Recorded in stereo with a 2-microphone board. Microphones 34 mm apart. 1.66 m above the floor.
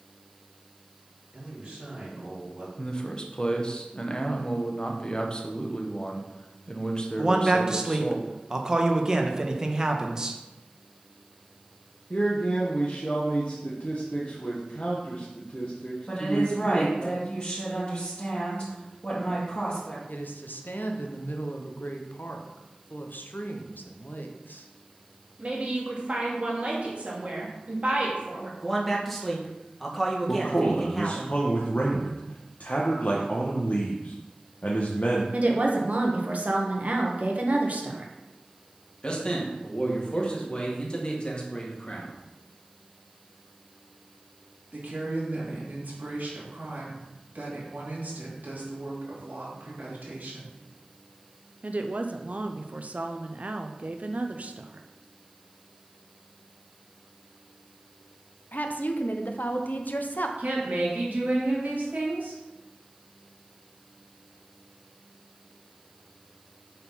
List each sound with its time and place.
1.3 s a man speaking: 40° right (ahead or behind), 3.5 m
2.8 s a man speaking: 25° left (ahead or behind), 1.1 m
7.2 s a man speaking: 20° right (ahead or behind), 1.1 m
12.1 s a man speaking: 50° left (ahead or behind), 1.3 m
16.1 s a woman speaking: 40° left (ahead or behind), 2.5 m
20.1 s a woman speaking: 80° left, 1.0 m
25.4 s a woman speaking: 45° right (ahead or behind), 2.5 m
28.6 s a man speaking: 5° left (ahead or behind), 1.7 m
30.3 s a man speaking: 50° left (ahead or behind), 1.0 m
35.3 s a woman speaking: 50° right (ahead or behind), 1.4 m
39.0 s a man speaking: 30° left (ahead or behind), 2.0 m
44.7 s a woman speaking: 65° right (ahead or behind), 2.5 m
51.6 s a woman speaking: 50° right (ahead or behind), 0.6 m
58.5 s a woman speaking: 65° left (ahead or behind), 0.9 m
60.4 s a woman speaking: 65° right (ahead or behind), 3 m